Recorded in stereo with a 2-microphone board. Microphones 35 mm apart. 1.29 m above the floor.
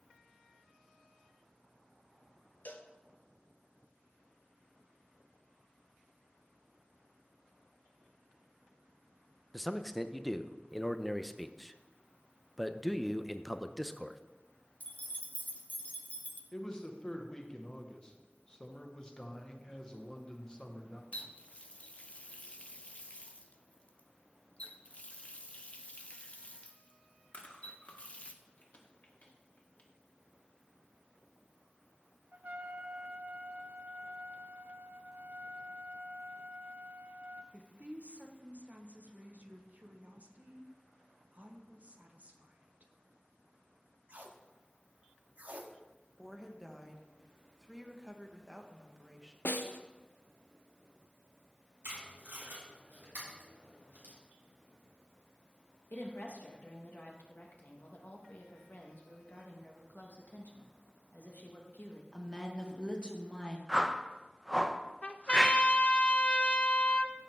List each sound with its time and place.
2.6 s a cowbell: 50° left (ahead or behind), 0.7 m
9.5 s a man speaking: centre (ahead or behind), 0.6 m
14.8 s keys jangling: 50° left (ahead or behind), 1.0 m
16.5 s a man speaking: 20° left (ahead or behind), 1.3 m
21.1 s a running tap: 45° left (ahead or behind), 0.7 m
27.3 s chewing: 50° left (ahead or behind), 1.9 m
32.3 s a trumpet: 50° right (ahead or behind), 0.6 m
37.5 s a woman speaking: 50° right (ahead or behind), 1.2 m
44.1 s tape being pulled: 45° right (ahead or behind), 0.9 m
46.2 s a woman speaking: 5° right (ahead or behind), 1.3 m
49.5 s a snare drum: 65° left (ahead or behind), 0.7 m
51.8 s tape being pulled: 85° right, 4.5 m
55.9 s a woman speaking: 60° left (ahead or behind), 1.4 m
62.1 s a woman speaking: 25° left (ahead or behind), 1.6 m
63.7 s a whoosh: 5° right (ahead or behind), 0.7 m
65.0 s a trumpet: 35° left (ahead or behind), 0.5 m